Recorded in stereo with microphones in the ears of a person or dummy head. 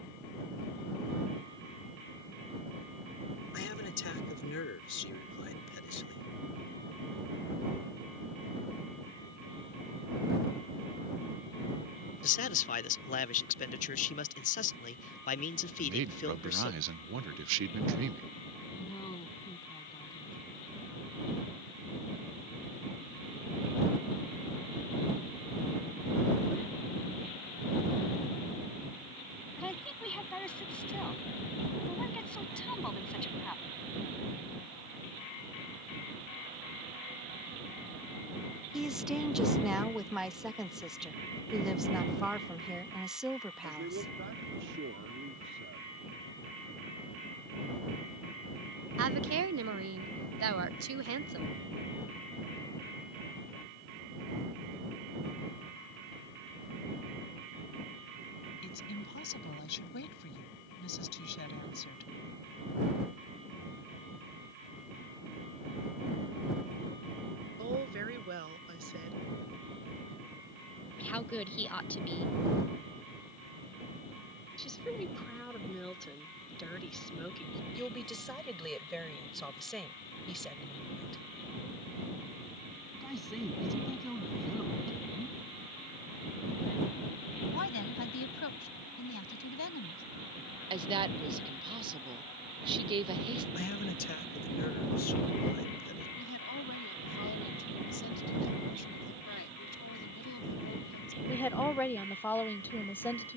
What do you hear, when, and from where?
3.5 s a man speaking: 60° left (ahead or behind)
12.2 s a man speaking: 45° left (ahead or behind)
15.8 s a man speaking: 70° right (ahead or behind)
18.8 s a woman speaking: 25° left (ahead or behind)
29.6 s a woman speaking: 5° left (ahead or behind)
38.7 s a woman speaking: centre (ahead or behind)
43.6 s a man speaking: 55° right (ahead or behind)
49.0 s a woman speaking: 75° right (ahead or behind)
58.6 s a woman speaking: 60° left (ahead or behind)
67.6 s a woman speaking: 50° right (ahead or behind)
71.0 s a woman speaking: 10° left (ahead or behind)
74.6 s a woman speaking: 5° left (ahead or behind)
77.7 s a woman speaking: centre (ahead or behind)
82.9 s a man speaking: centre (ahead or behind)
87.5 s a woman speaking: 75° left (ahead or behind)
90.7 s a woman speaking: 25° right (ahead or behind)
93.5 s a man speaking: 45° left (ahead or behind)
96.2 s a woman speaking: 80° left
101.3 s a woman speaking: 10° left (ahead or behind)